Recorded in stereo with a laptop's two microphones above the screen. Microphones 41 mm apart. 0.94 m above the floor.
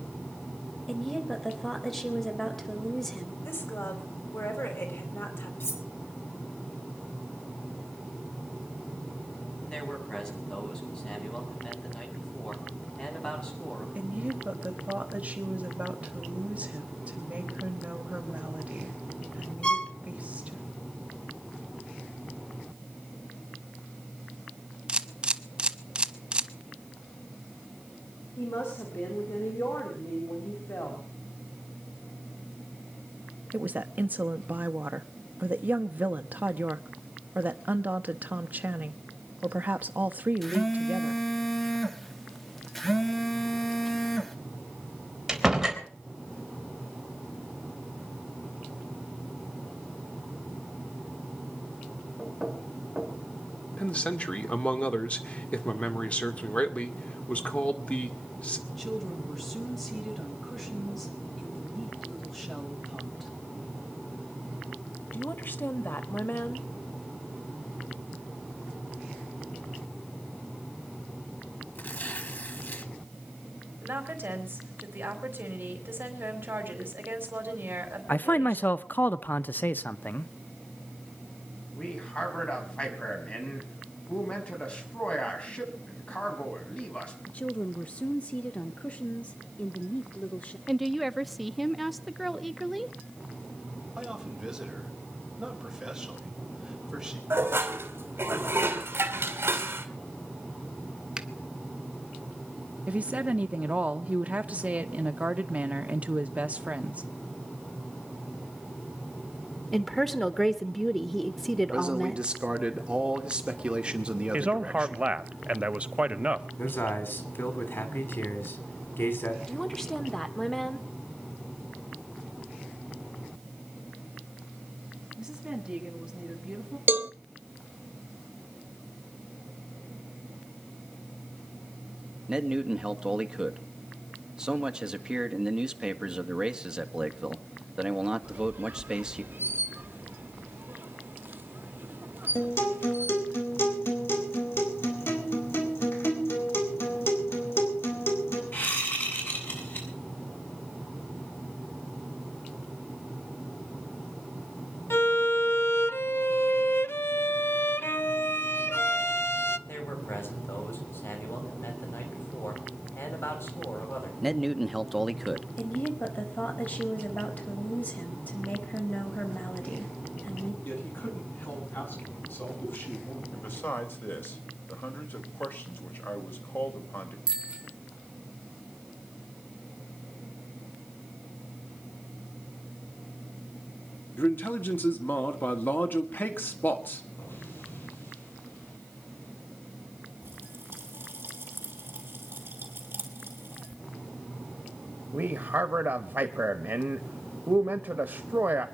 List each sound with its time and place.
0.9 s a woman speaking: 10° left (ahead or behind), 4.5 m
3.5 s a woman speaking: 85° left, 4.5 m
5.6 s cutlery clinking: 75° left (ahead or behind), 1.4 m
9.7 s a man speaking: 20° left (ahead or behind), 8 m
13.9 s a woman speaking: 35° right (ahead or behind), 4 m
19.6 s a violin: 30° left (ahead or behind), 0.6 m
24.9 s a camera shutter: 25° right (ahead or behind), 1.0 m
28.4 s a woman speaking: 80° left, 4 m
33.5 s a woman speaking: 45° right (ahead or behind), 0.8 m
40.4 s a phone buzzing: 5° left (ahead or behind), 1.5 m
45.3 s a door slam: 10° right (ahead or behind), 4 m
52.2 s knocking: centre (ahead or behind), 3 m
53.8 s a man speaking: 35° left (ahead or behind), 2 m
58.7 s a woman speaking: 5° left (ahead or behind), 5.5 m
65.1 s a woman speaking: 60° left (ahead or behind), 1.1 m
71.8 s tearing paper: 50° left (ahead or behind), 1.6 m
73.8 s a woman speaking: 55° right (ahead or behind), 5 m
78.1 s a man speaking: 50° left (ahead or behind), 0.6 m
81.8 s a man speaking: 30° left (ahead or behind), 5.5 m
87.3 s a woman speaking: 35° left (ahead or behind), 0.7 m
90.7 s a woman speaking: centre (ahead or behind), 0.6 m
94.0 s a man speaking: 15° right (ahead or behind), 5.5 m
97.3 s dishes clattering: 80° right, 2.5 m
101.2 s a finger snap: 20° right (ahead or behind), 1.6 m
102.9 s a woman speaking: 35° right (ahead or behind), 0.7 m
109.7 s a woman speaking: 10° left (ahead or behind), 0.8 m
111.7 s a man speaking: 25° right (ahead or behind), 2.5 m
114.3 s a man speaking: 30° right (ahead or behind), 0.6 m
116.6 s a man speaking: 70° left (ahead or behind), 3 m
119.5 s a woman speaking: 10° left (ahead or behind), 2.5 m
125.2 s a woman speaking: 20° right (ahead or behind), 7 m
126.9 s a cowbell: 55° right (ahead or behind), 0.7 m
132.3 s a man speaking: 20° right (ahead or behind), 1.5 m
138.2 s a squeak: 55° right (ahead or behind), 1.3 m
142.3 s a guitar: 80° left, 4.5 m
148.5 s a whoosh: 55° left (ahead or behind), 7 m
154.9 s a violin: 70° left (ahead or behind), 0.7 m
159.7 s a man speaking: 80° left, 6.5 m
164.2 s a man speaking: centre (ahead or behind), 0.8 m
165.6 s a woman speaking: 40° left (ahead or behind), 4.5 m
170.6 s a man speaking: 60° left (ahead or behind), 7.5 m
173.3 s a man speaking: 60° left (ahead or behind), 3.5 m
177.3 s a bicycle bell: 20° right (ahead or behind), 6.5 m
184.2 s a man speaking: 55° left (ahead or behind), 2.5 m
187.2 s an explosion: 75° left (ahead or behind), 10 m
190.2 s a pop: 60° right (ahead or behind), 4.5 m
195.1 s a man speaking: 65° right (ahead or behind), 0.9 m